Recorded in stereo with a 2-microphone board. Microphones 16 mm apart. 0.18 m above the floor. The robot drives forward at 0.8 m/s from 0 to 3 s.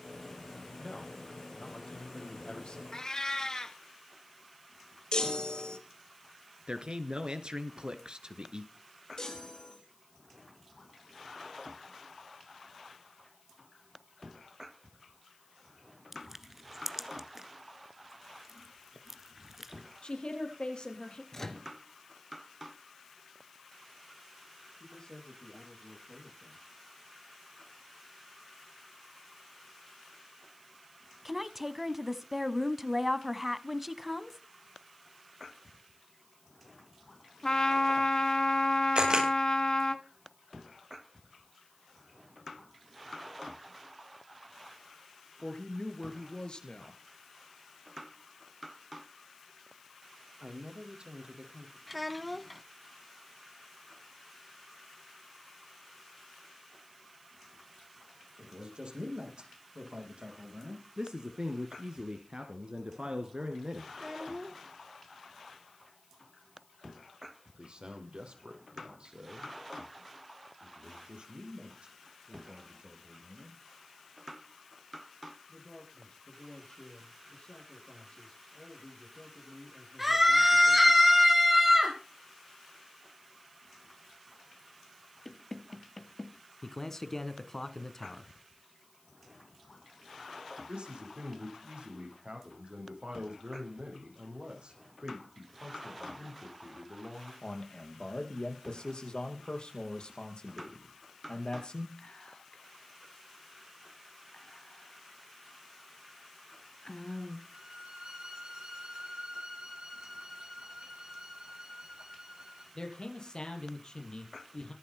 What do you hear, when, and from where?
0.8 s a man speaking: 70° left (ahead or behind), 7 m; by 2.8 s 80° left, 7 m
2.9 s a cat meowing: 35° left (ahead or behind), 1.1 m
5.1 s a chime: 60° left (ahead or behind), 5 m
6.7 s a man speaking: 60° right (ahead or behind), 2.5 m
9.2 s a chime: 40° left (ahead or behind), 6 m
16.1 s crushing: 20° right (ahead or behind), 1.2 m
20.0 s a woman speaking: 75° left (ahead or behind), 5 m
21.3 s a microwave: 25° left (ahead or behind), 2 m
24.8 s a man speaking: 50° left (ahead or behind), 7.5 m
31.2 s a woman speaking: 10° right (ahead or behind), 1.2 m
37.4 s a trumpet: 45° left (ahead or behind), 1.6 m
39.0 s a camera shutter: 85° right, 7.5 m
45.4 s a woman speaking: 60° left (ahead or behind), 4 m
50.4 s a man speaking: 75° right (ahead or behind), 5 m
51.9 s a child speaking: centre (ahead or behind), 0.7 m
58.4 s a man speaking: 70° right (ahead or behind), 9 m
61.0 s a man speaking: 55° right (ahead or behind), 2 m
63.9 s a child speaking: 25° right (ahead or behind), 2.5 m
67.6 s a man speaking: 75° right (ahead or behind), 5.5 m
70.6 s a man speaking: 75° right (ahead or behind), 5.5 m
75.5 s a man speaking: 65° left (ahead or behind), 7 m
80.0 s a scream: 15° right (ahead or behind), 3 m
85.2 s knocking: 15° left (ahead or behind), 1.3 m
86.6 s a man speaking: 30° left (ahead or behind), 2 m
90.7 s a man speaking: 80° right, 9.5 m
97.4 s a man speaking: 75° left (ahead or behind), 5.5 m
102.0 s whispering: 55° left (ahead or behind), 3 m
107.5 s a violin: 60° right (ahead or behind), 8 m
112.8 s a man speaking: 55° left (ahead or behind), 5.5 m